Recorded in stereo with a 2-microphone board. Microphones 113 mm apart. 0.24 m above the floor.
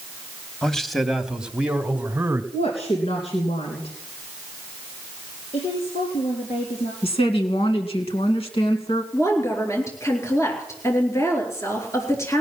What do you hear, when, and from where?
0.6 s a man speaking: 5° left (ahead or behind), 1.1 m; by 2.4 s 20° right (ahead or behind), 1.7 m
2.5 s a woman speaking: 70° left (ahead or behind), 3 m
5.5 s a woman speaking: 75° left (ahead or behind), 4 m
7.0 s a woman speaking: 60° left (ahead or behind), 2.5 m
9.1 s a woman speaking: 25° left (ahead or behind), 4.5 m